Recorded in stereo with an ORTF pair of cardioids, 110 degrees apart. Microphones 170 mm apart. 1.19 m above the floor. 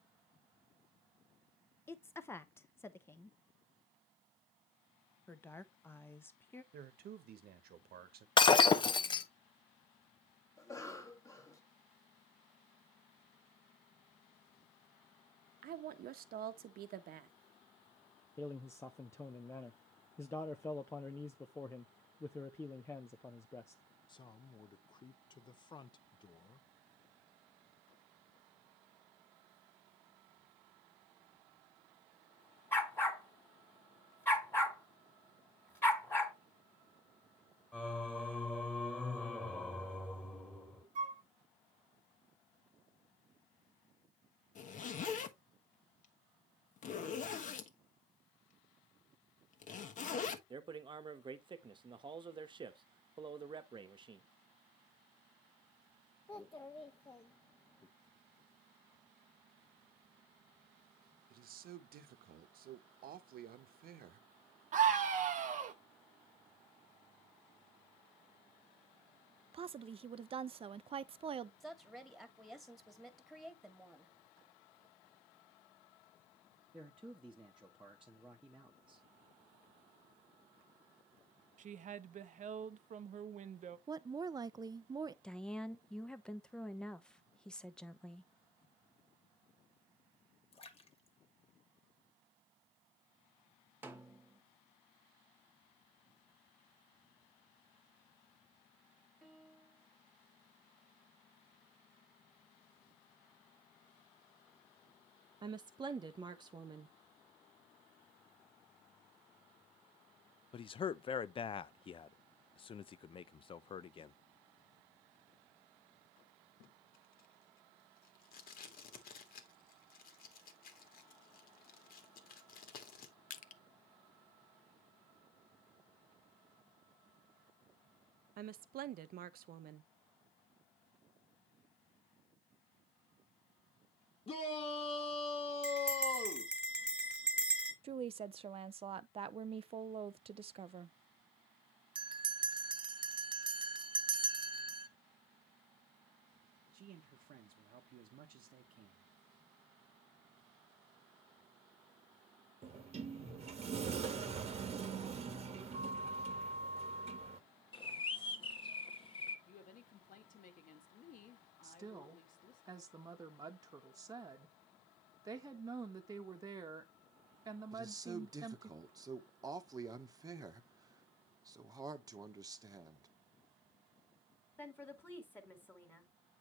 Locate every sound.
1.9 s a woman speaking: 15° left, 0.9 m
5.3 s a woman speaking: 15° left, 1.0 m
6.7 s a man speaking: 65° right, 1.3 m
8.4 s breaking glass: 30° left, 0.9 m
10.6 s a cough: 15° left, 1.9 m
15.6 s a woman speaking: 60° right, 1.0 m
18.4 s a man speaking: 15° left, 0.6 m
24.1 s a man speaking: 25° left, 0.8 m
32.7 s a dog barking: 15° left, 2 m
37.7 s singing: 10° left, 2 m
41.0 s a flute: 45° right, 1.2 m
44.5 s a zipper: 50° left, 1.3 m
50.5 s a man speaking: 30° right, 1.2 m
56.3 s a child speaking: 20° left, 1.2 m
61.3 s a man speaking: 60° right, 1.2 m
64.7 s a scream: 50° right, 0.8 m
69.5 s a woman speaking: 35° right, 0.6 m
71.6 s a woman speaking: straight ahead, 1.9 m
76.7 s a man speaking: 5° right, 1.2 m
81.6 s a woman speaking: 45° right, 0.8 m
83.9 s a woman speaking: 25° right, 0.6 m
85.2 s a woman speaking: 5° left, 0.8 m
90.5 s a splash: 35° left, 1.7 m
93.8 s a snare drum: 10° right, 1.4 m
99.2 s a piano: straight ahead, 1.9 m
105.4 s a woman speaking: 25° right, 0.8 m
110.5 s a man speaking: 30° left, 0.5 m
116.6 s tape being pulled: 60° left, 1.7 m
123.3 s crushing: 50° left, 0.8 m
128.4 s a woman speaking: 60° right, 0.7 m
134.3 s a shout: 35° left, 1.5 m
135.6 s a bell: 5° right, 1.9 m
137.8 s a woman speaking: 35° right, 0.5 m
141.9 s a bell: 30° right, 0.7 m
146.7 s a man speaking: 65° right, 1.0 m
152.6 s a sliding door: 35° right, 1.2 m
157.7 s a bird: 30° left, 1.0 m
159.5 s a woman speaking: 50° left, 1.6 m
161.6 s a woman speaking: 20° right, 1.2 m
167.7 s a man speaking: 20° right, 1.2 m
174.6 s a woman speaking: 10° left, 2 m